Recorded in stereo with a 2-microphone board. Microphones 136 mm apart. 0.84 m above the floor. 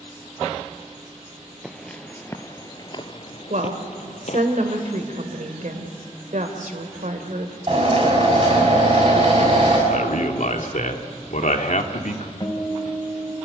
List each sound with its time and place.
1.6 s footsteps: centre (ahead or behind), 1.2 m; by 4.5 s 60° left (ahead or behind), 1.6 m
3.5 s a woman speaking: 70° right (ahead or behind), 3 m
7.7 s a drill: 45° right (ahead or behind), 6 m
9.9 s a man speaking: 70° left (ahead or behind), 2 m
12.4 s a guitar: 35° left (ahead or behind), 4 m